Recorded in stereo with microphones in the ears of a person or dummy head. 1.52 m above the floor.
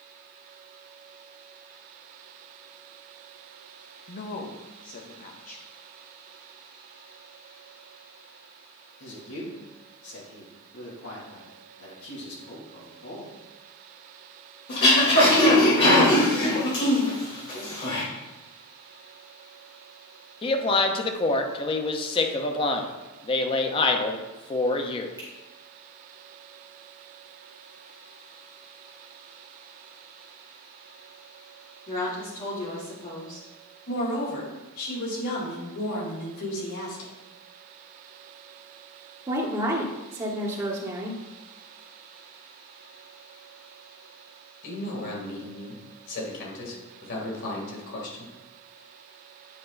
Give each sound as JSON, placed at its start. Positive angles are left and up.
{"t": 4.1, "sound": "a woman speaking", "side_deg": 50, "distance_m": 1.2}
{"t": 9.0, "sound": "a man speaking", "side_deg": 80, "distance_m": 3.0}
{"t": 14.7, "sound": "throat clearing", "side_deg": 60, "distance_m": 3.5}
{"t": 20.4, "sound": "a man speaking", "side_deg": 25, "distance_m": 1.0}
{"t": 25.2, "sound": "a finger snap", "side_deg": -15, "distance_m": 2.5}
{"t": 31.9, "sound": "a woman speaking", "side_deg": 40, "distance_m": 3.0}
{"t": 33.9, "sound": "a woman speaking", "side_deg": 75, "distance_m": 4.0}
{"t": 39.3, "sound": "a woman speaking", "side_deg": -20, "distance_m": 1.2}
{"t": 44.6, "sound": "a man speaking", "side_deg": 65, "distance_m": 2.5}